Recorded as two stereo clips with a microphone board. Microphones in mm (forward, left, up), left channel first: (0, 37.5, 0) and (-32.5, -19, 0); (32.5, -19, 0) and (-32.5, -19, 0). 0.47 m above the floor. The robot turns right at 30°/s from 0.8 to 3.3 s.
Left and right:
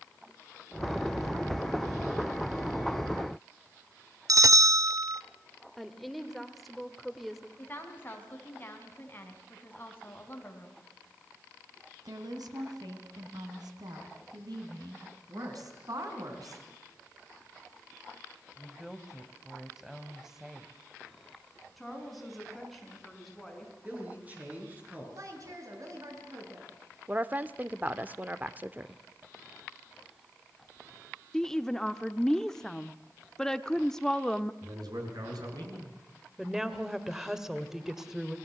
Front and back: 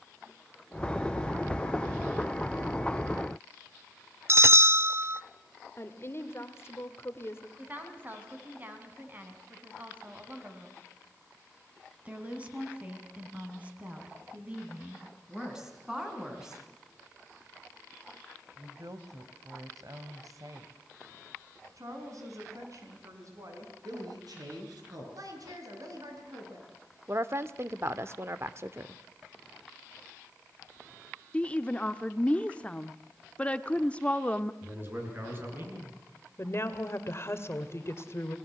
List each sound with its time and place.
4.3 s a bell: 140° right, 0.7 m
5.8 s a woman speaking: 30° right, 1.8 m
7.6 s a woman speaking: 120° left, 4 m
12.1 s a woman speaking: 110° right, 3.5 m
15.3 s a woman speaking: 100° right, 5 m
18.6 s a woman speaking: 155° left, 2.5 m
21.8 s a woman speaking: 150° left, 5.5 m
23.8 s a man speaking: 175° left, 7.5 m
25.1 s a woman speaking: 155° right, 6.5 m
27.1 s a woman speaking: 170° right, 1.0 m
31.3 s a woman speaking: 5° right, 0.9 m
34.6 s a man speaking: 125° right, 7 m
36.4 s a woman speaking: 35° right, 2 m